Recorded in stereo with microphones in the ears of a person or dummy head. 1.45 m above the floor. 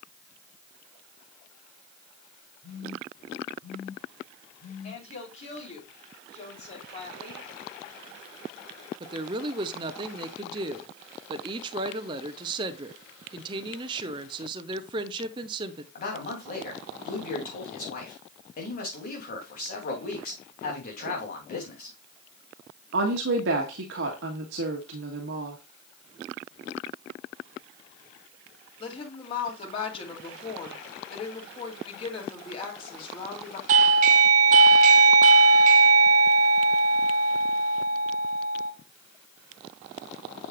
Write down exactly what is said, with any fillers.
And he'll kill you, Jones said flatly. But there really was nothing they could do, but each write a letter to Cedric, containing assurances of their friendship and sympathy. About a month later, Bluebeard told his wife that he must leave her for several weeks, having to travel on business. On his way back, he caught unobserved another moth. Let him the mouth imagine of the horn, and in the point beginneth of the axis round about.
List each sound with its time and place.
2.6 s a phone buzzing: 45° left (ahead or behind), 3.5 m
4.8 s a woman speaking: 40° left (ahead or behind), 4 m
9.0 s a woman speaking: 25° right (ahead or behind), 0.6 m
15.9 s a man speaking: 50° left (ahead or behind), 2.5 m
22.9 s a woman speaking: 75° right (ahead or behind), 1.4 m
28.8 s a woman speaking: 35° left (ahead or behind), 2.5 m
33.7 s a doorbell: 45° right (ahead or behind), 0.6 m